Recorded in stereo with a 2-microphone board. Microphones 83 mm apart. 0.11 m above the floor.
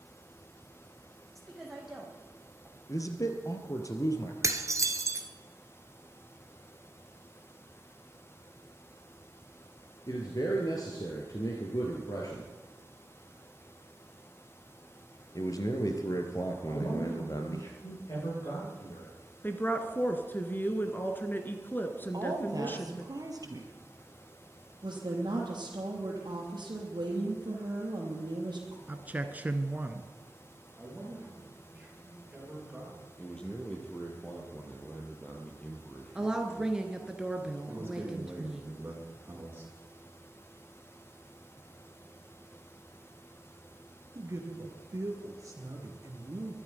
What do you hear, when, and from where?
1.4 s a woman speaking: centre (ahead or behind), 4.5 m; by 2.8 s 20° right (ahead or behind), 4 m
2.9 s a man speaking: 45° left (ahead or behind), 2 m
4.4 s dishes clattering: 40° right (ahead or behind), 1.2 m
10.1 s a man speaking: 50° left (ahead or behind), 2 m
15.3 s a man speaking: 50° left (ahead or behind), 2 m
16.7 s a man speaking: 65° left (ahead or behind), 6.5 m
19.4 s a woman speaking: 25° left (ahead or behind), 1.4 m
22.1 s a woman speaking: 50° right (ahead or behind), 2.5 m
24.8 s a woman speaking: 65° right (ahead or behind), 3 m
28.9 s a man speaking: 20° right (ahead or behind), 1.1 m
30.8 s a man speaking: 10° right (ahead or behind), 10 m
33.2 s a man speaking: 10° left (ahead or behind), 2.5 m
36.1 s a woman speaking: 10° right (ahead or behind), 1.7 m
37.7 s a man speaking: 25° right (ahead or behind), 5.5 m
44.1 s a man speaking: 40° right (ahead or behind), 2 m